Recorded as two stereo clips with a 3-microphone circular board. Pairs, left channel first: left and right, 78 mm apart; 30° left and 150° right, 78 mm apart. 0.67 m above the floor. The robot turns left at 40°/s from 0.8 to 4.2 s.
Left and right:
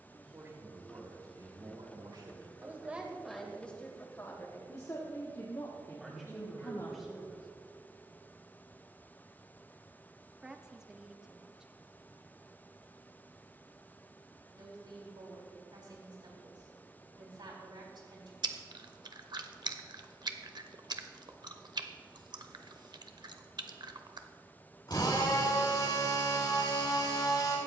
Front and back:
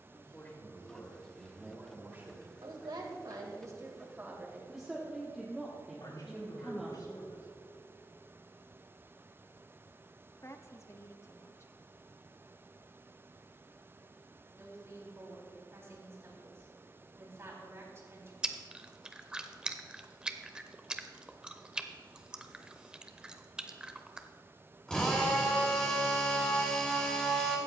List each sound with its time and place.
0.1 s a man speaking: 35° right, 3 m; by 2.5 s 105° right, 3 m
2.6 s a woman speaking: 150° right, 2.5 m; by 4.6 s 145° left, 2.5 m
4.7 s a woman speaking: 125° left, 1.5 m
6.0 s a man speaking: straight ahead, 4.5 m
10.4 s a woman speaking: 10° right, 0.9 m
14.6 s a woman speaking: 95° right, 4 m
18.4 s chewing: 70° right, 0.8 m
24.9 s a drill: 110° left, 3.5 m